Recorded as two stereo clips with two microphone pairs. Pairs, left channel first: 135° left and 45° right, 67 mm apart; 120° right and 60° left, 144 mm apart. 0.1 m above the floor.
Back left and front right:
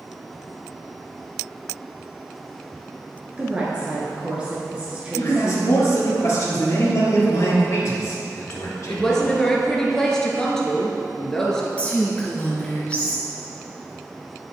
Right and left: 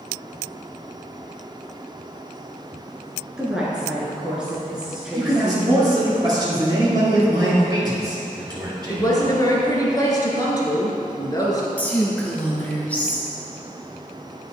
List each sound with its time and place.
3.4 s a woman speaking: 15° right, 1.4 m
5.1 s a man speaking: 110° left, 2.5 m
8.9 s a woman speaking: 155° right, 1.3 m
11.8 s a woman speaking: 175° left, 1.3 m